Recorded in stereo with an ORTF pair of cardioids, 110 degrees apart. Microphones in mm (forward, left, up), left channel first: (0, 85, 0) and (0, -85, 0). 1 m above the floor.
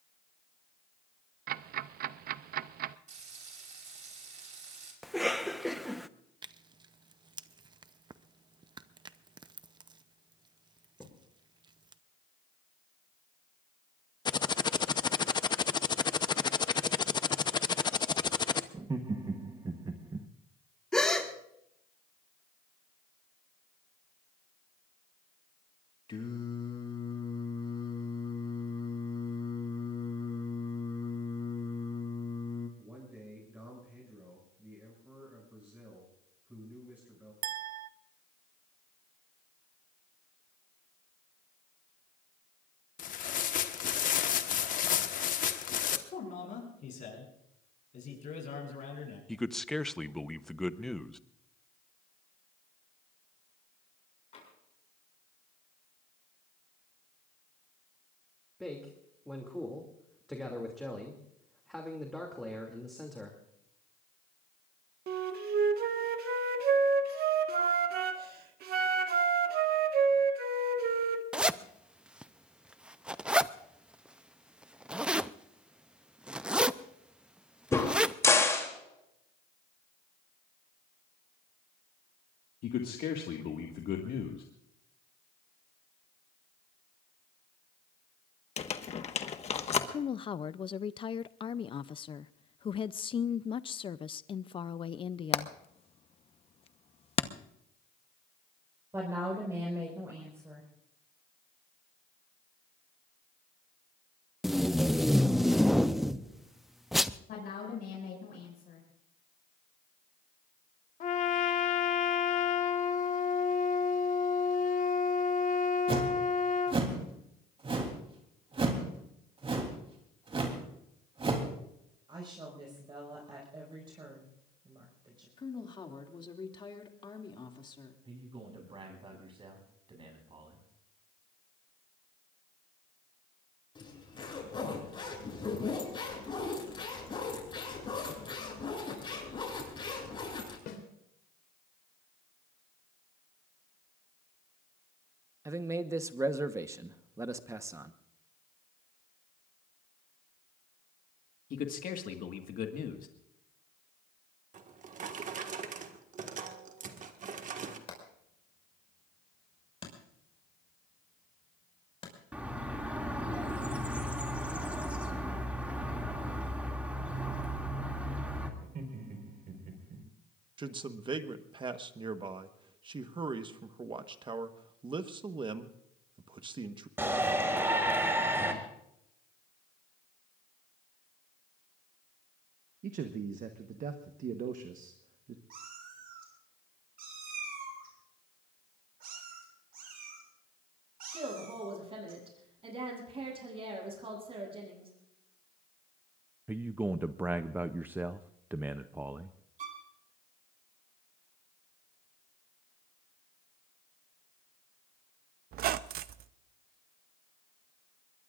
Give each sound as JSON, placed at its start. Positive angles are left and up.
{"t": 1.5, "sound": "ticking", "azimuth_deg": -60, "distance_m": 0.6}
{"t": 3.1, "sound": "frying", "azimuth_deg": -45, "distance_m": 4.5}
{"t": 5.0, "sound": "a cough", "azimuth_deg": 0, "distance_m": 1.0}
{"t": 6.4, "sound": "tearing paper", "azimuth_deg": -25, "distance_m": 0.7}
{"t": 11.0, "sound": "a thud", "azimuth_deg": 5, "distance_m": 6.5}
{"t": 14.2, "sound": "typing on a keyboard", "azimuth_deg": 25, "distance_m": 0.8}
{"t": 18.7, "sound": "laughter", "azimuth_deg": -25, "distance_m": 1.1}
{"t": 20.9, "sound": "a gasp", "azimuth_deg": 5, "distance_m": 1.6}
{"t": 26.1, "sound": "singing", "azimuth_deg": 30, "distance_m": 3.5}
{"t": 32.8, "sound": "a man speaking", "azimuth_deg": -10, "distance_m": 6.5}
{"t": 37.4, "sound": "a clink", "azimuth_deg": -60, "distance_m": 0.8}
{"t": 43.0, "sound": "tearing paper", "azimuth_deg": 50, "distance_m": 1.3}
{"t": 46.1, "sound": "a man speaking", "azimuth_deg": 50, "distance_m": 8.0}
{"t": 49.3, "sound": "a man speaking", "azimuth_deg": 0, "distance_m": 0.8}
{"t": 54.3, "sound": "tapping", "azimuth_deg": 40, "distance_m": 7.0}
{"t": 58.6, "sound": "a man speaking", "azimuth_deg": 0, "distance_m": 2.5}
{"t": 65.1, "sound": "a flute", "azimuth_deg": -65, "distance_m": 1.6}
{"t": 71.3, "sound": "a zipper", "azimuth_deg": -5, "distance_m": 0.5}
{"t": 77.7, "sound": "a crack", "azimuth_deg": 15, "distance_m": 3.0}
{"t": 82.6, "sound": "a man speaking", "azimuth_deg": 65, "distance_m": 1.9}
{"t": 88.6, "sound": "crumpling", "azimuth_deg": 40, "distance_m": 1.4}
{"t": 89.9, "sound": "a woman speaking", "azimuth_deg": 30, "distance_m": 0.5}
{"t": 95.3, "sound": "hammering", "azimuth_deg": 35, "distance_m": 0.9}
{"t": 98.9, "sound": "a woman speaking", "azimuth_deg": -15, "distance_m": 5.0}
{"t": 104.4, "sound": "tape being pulled", "azimuth_deg": 0, "distance_m": 0.6}
{"t": 107.3, "sound": "a woman speaking", "azimuth_deg": 65, "distance_m": 6.5}
{"t": 111.0, "sound": "a trumpet", "azimuth_deg": 50, "distance_m": 1.3}
{"t": 115.9, "sound": "a whoosh", "azimuth_deg": -35, "distance_m": 3.5}
{"t": 122.1, "sound": "a woman speaking", "azimuth_deg": -30, "distance_m": 5.5}
{"t": 125.4, "sound": "a woman speaking", "azimuth_deg": 25, "distance_m": 2.5}
{"t": 128.1, "sound": "a man speaking", "azimuth_deg": -30, "distance_m": 8.0}
{"t": 133.8, "sound": "a zipper", "azimuth_deg": 30, "distance_m": 8.0}
{"t": 140.7, "sound": "a snare drum", "azimuth_deg": 70, "distance_m": 3.0}
{"t": 145.4, "sound": "a man speaking", "azimuth_deg": -20, "distance_m": 1.0}
{"t": 151.5, "sound": "a man speaking", "azimuth_deg": 55, "distance_m": 1.7}
{"t": 154.5, "sound": "a drawer", "azimuth_deg": -50, "distance_m": 1.7}
{"t": 157.9, "sound": "hammering", "azimuth_deg": 35, "distance_m": 5.5}
{"t": 162.3, "sound": "a bird", "azimuth_deg": -10, "distance_m": 2.5}
{"t": 168.6, "sound": "laughter", "azimuth_deg": -60, "distance_m": 4.5}
{"t": 170.6, "sound": "a man speaking", "azimuth_deg": -30, "distance_m": 1.2}
{"t": 177.0, "sound": "a shout", "azimuth_deg": -15, "distance_m": 4.5}
{"t": 182.8, "sound": "a man speaking", "azimuth_deg": -55, "distance_m": 1.1}
{"t": 185.5, "sound": "a cat meowing", "azimuth_deg": -60, "distance_m": 6.5}
{"t": 191.1, "sound": "a woman speaking", "azimuth_deg": -35, "distance_m": 8.5}
{"t": 196.5, "sound": "a man speaking", "azimuth_deg": -10, "distance_m": 0.5}
{"t": 199.6, "sound": "a violin", "azimuth_deg": -50, "distance_m": 3.5}
{"t": 205.5, "sound": "a squeak", "azimuth_deg": -60, "distance_m": 0.6}